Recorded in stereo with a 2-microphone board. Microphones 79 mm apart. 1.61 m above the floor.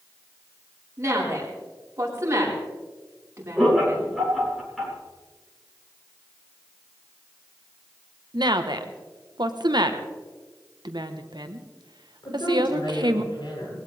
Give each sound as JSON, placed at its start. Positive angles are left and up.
{"t": 1.0, "sound": "a woman speaking", "side_deg": -35, "distance_m": 5.0}
{"t": 3.6, "sound": "laughter", "side_deg": 0, "distance_m": 9.0}
{"t": 8.3, "sound": "a woman speaking", "side_deg": -65, "distance_m": 1.4}
{"t": 12.2, "sound": "a woman speaking", "side_deg": 80, "distance_m": 9.0}